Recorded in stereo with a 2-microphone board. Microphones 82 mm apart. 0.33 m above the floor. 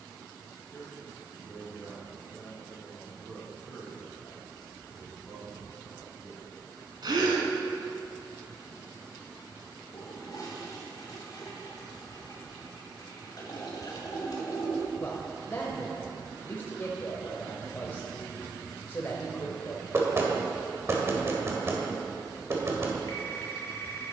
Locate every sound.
0.7 s a man speaking: 10° left (ahead or behind), 3.5 m
7.0 s a gasp: 65° right (ahead or behind), 1.4 m
9.9 s a toilet flushing: 50° left (ahead or behind), 1.9 m
15.0 s a man speaking: 30° left (ahead or behind), 1.0 m
19.9 s knocking: 35° right (ahead or behind), 1.3 m
23.1 s a phone ringing: 35° left (ahead or behind), 0.9 m